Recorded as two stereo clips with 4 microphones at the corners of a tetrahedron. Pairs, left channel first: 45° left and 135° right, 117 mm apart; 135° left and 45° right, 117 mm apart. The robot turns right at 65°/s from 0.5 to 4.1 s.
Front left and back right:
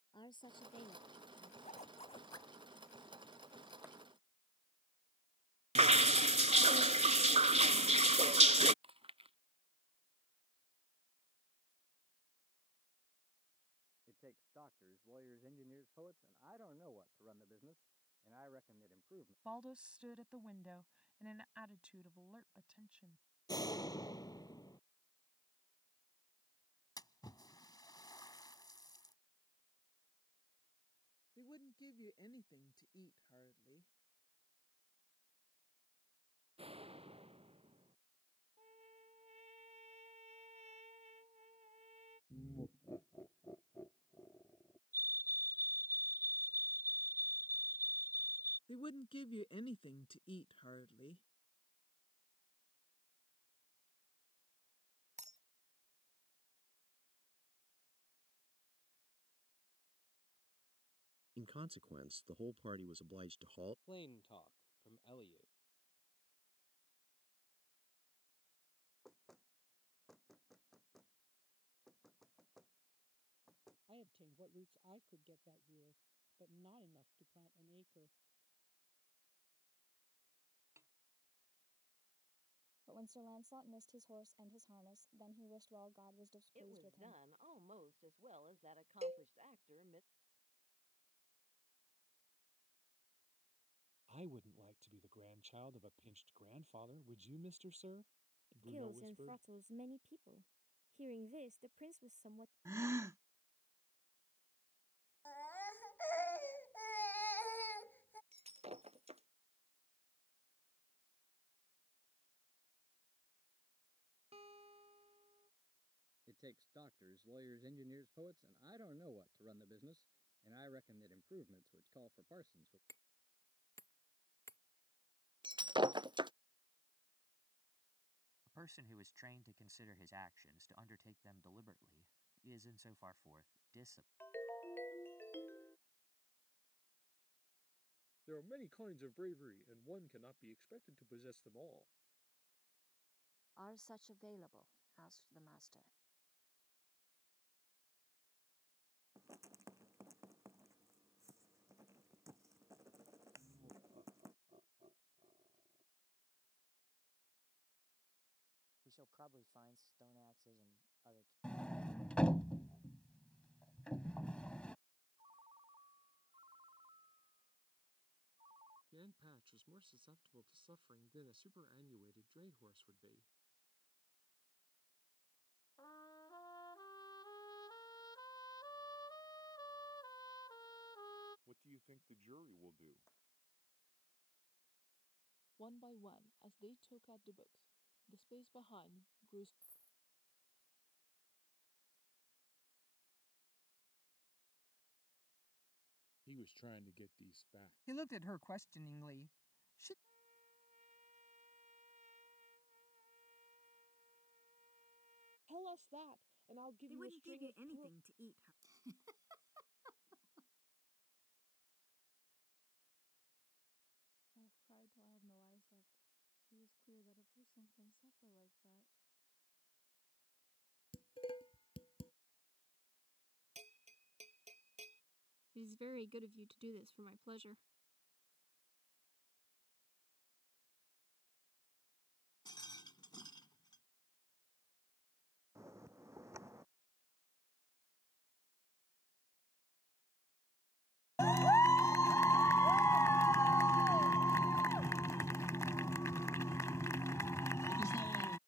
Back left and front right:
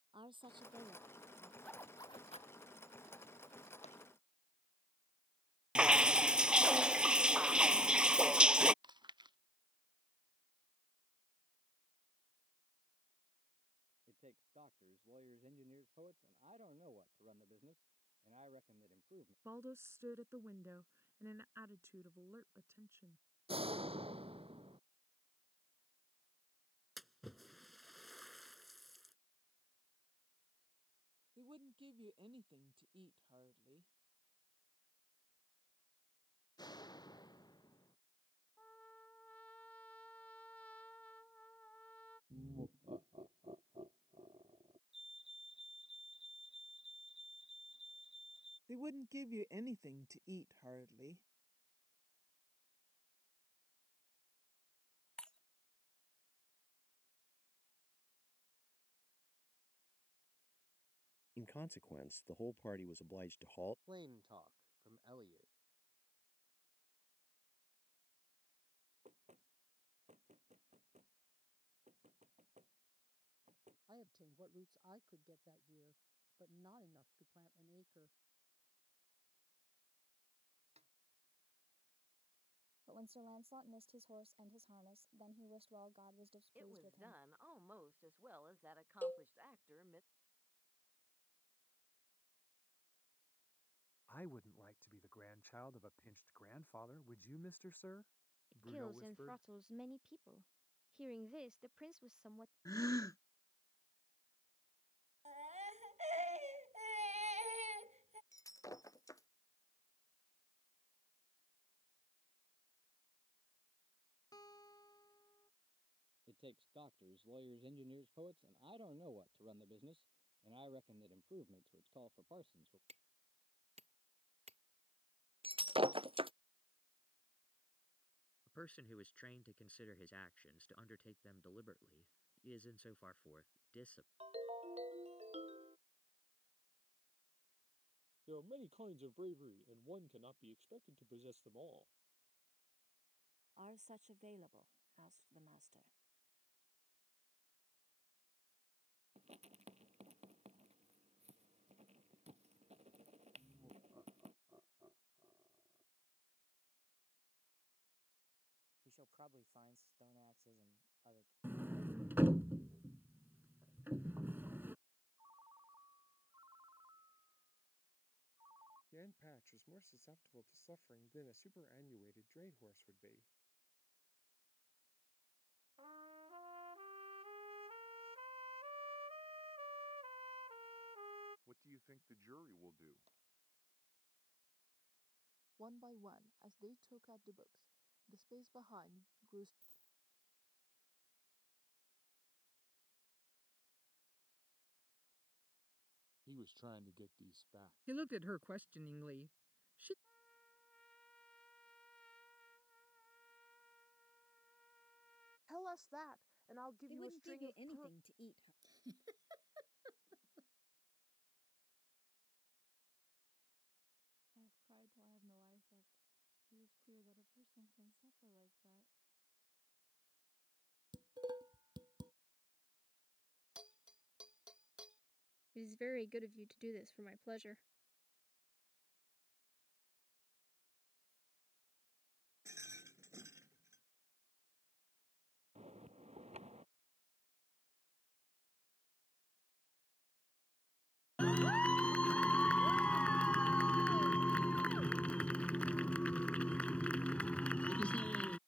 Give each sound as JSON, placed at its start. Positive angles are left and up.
{"t": 0.1, "sound": "a woman speaking", "azimuth_deg": -5}
{"t": 1.6, "sound": "a zipper", "azimuth_deg": 55}
{"t": 3.8, "sound": "tapping", "azimuth_deg": 155}
{"t": 5.8, "sound": "dripping", "azimuth_deg": -125}
{"t": 8.8, "sound": "chewing", "azimuth_deg": -95}
{"t": 14.1, "sound": "a man speaking", "azimuth_deg": -60}
{"t": 19.4, "sound": "a woman speaking", "azimuth_deg": -65}
{"t": 23.5, "sound": "a door slam", "azimuth_deg": -10}
{"t": 27.0, "sound": "a splash", "azimuth_deg": 45}
{"t": 31.4, "sound": "a woman speaking", "azimuth_deg": -5}
{"t": 36.6, "sound": "a door slam", "azimuth_deg": -170}
{"t": 38.6, "sound": "a trumpet", "azimuth_deg": -145}
{"t": 42.3, "sound": "laughter", "azimuth_deg": -20}
{"t": 44.9, "sound": "a fire alarm", "azimuth_deg": -20}
{"t": 48.7, "sound": "a woman speaking", "azimuth_deg": 15}
{"t": 55.2, "sound": "breaking glass", "azimuth_deg": -140}
{"t": 61.4, "sound": "a man speaking", "azimuth_deg": -155}
{"t": 63.9, "sound": "a man speaking", "azimuth_deg": 0}
{"t": 69.0, "sound": "knocking", "azimuth_deg": -45}
{"t": 73.9, "sound": "a woman speaking", "azimuth_deg": -95}
{"t": 80.8, "sound": "a snare drum", "azimuth_deg": -70}
{"t": 82.9, "sound": "a woman speaking", "azimuth_deg": -80}
{"t": 86.5, "sound": "a woman speaking", "azimuth_deg": -120}
{"t": 89.0, "sound": "a cowbell", "azimuth_deg": -150}
{"t": 94.1, "sound": "a man speaking", "azimuth_deg": -150}
{"t": 98.5, "sound": "a woman speaking", "azimuth_deg": -130}
{"t": 102.7, "sound": "a gasp", "azimuth_deg": 170}
{"t": 105.2, "sound": "a baby crying", "azimuth_deg": -30}
{"t": 108.3, "sound": "breaking glass", "azimuth_deg": -165}
{"t": 114.3, "sound": "a guitar", "azimuth_deg": -170}
{"t": 116.3, "sound": "a man speaking", "azimuth_deg": -80}
{"t": 122.9, "sound": "hammering", "azimuth_deg": -20}
{"t": 125.4, "sound": "breaking glass", "azimuth_deg": -85}
{"t": 128.5, "sound": "a man speaking", "azimuth_deg": -160}
{"t": 134.2, "sound": "a ringtone", "azimuth_deg": -25}
{"t": 138.3, "sound": "a man speaking", "azimuth_deg": -40}
{"t": 143.6, "sound": "a woman speaking", "azimuth_deg": -40}
{"t": 149.2, "sound": "writing", "azimuth_deg": -70}
{"t": 153.3, "sound": "laughter", "azimuth_deg": -105}
{"t": 158.8, "sound": "a man speaking", "azimuth_deg": -75}
{"t": 161.4, "sound": "a sliding door", "azimuth_deg": -20}
{"t": 165.2, "sound": "a ringtone", "azimuth_deg": -100}
{"t": 168.9, "sound": "a man speaking", "azimuth_deg": -165}
{"t": 175.8, "sound": "a trumpet", "azimuth_deg": -10}
{"t": 181.5, "sound": "a man speaking", "azimuth_deg": -110}
{"t": 183.1, "sound": "tapping", "azimuth_deg": -20}
{"t": 185.6, "sound": "a woman speaking", "azimuth_deg": 5}
{"t": 189.6, "sound": "a dropped coin", "azimuth_deg": -75}
{"t": 196.3, "sound": "a man speaking", "azimuth_deg": 5}
{"t": 197.9, "sound": "a woman speaking", "azimuth_deg": 15}
{"t": 200.0, "sound": "a trumpet", "azimuth_deg": -145}
{"t": 205.5, "sound": "a woman speaking", "azimuth_deg": -130}
{"t": 206.9, "sound": "a woman speaking", "azimuth_deg": 160}
{"t": 208.6, "sound": "a giggle", "azimuth_deg": -85}
{"t": 214.3, "sound": "a woman speaking", "azimuth_deg": 0}
{"t": 220.9, "sound": "dishes clattering", "azimuth_deg": 5}
{"t": 223.6, "sound": "a bell", "azimuth_deg": -125}
{"t": 225.6, "sound": "a woman speaking", "azimuth_deg": -130}
{"t": 232.4, "sound": "a rattle", "azimuth_deg": 10}
{"t": 235.6, "sound": "a bell", "azimuth_deg": -70}
{"t": 241.2, "sound": "a clap", "azimuth_deg": 70}